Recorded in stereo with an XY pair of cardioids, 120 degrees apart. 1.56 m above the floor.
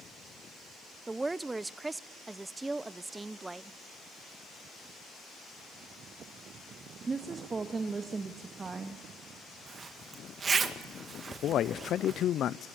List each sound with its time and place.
1.1 s a woman speaking: 15° right, 0.6 m
7.1 s a woman speaking: 25° right, 1.9 m
9.7 s a zipper: 30° right, 2 m
11.4 s a man speaking: 60° left, 0.7 m